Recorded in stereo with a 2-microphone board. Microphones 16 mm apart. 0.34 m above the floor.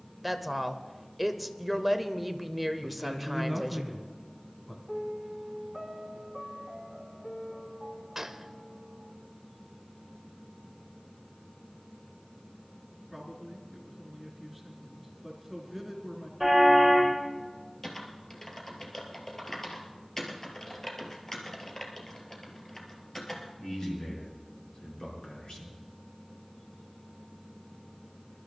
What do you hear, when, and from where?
0.2 s a woman speaking: 5° right (ahead or behind), 0.9 m
2.8 s a man speaking: 10° left (ahead or behind), 2.5 m
4.9 s a piano: 10° right (ahead or behind), 4 m
8.2 s a gunshot: 25° right (ahead or behind), 0.7 m
13.1 s a man speaking: 5° right (ahead or behind), 3.5 m
16.4 s a car horn: 10° right (ahead or behind), 5.5 m
17.8 s typing on a keyboard: 25° left (ahead or behind), 2 m
23.6 s a man speaking: 50° left (ahead or behind), 5.5 m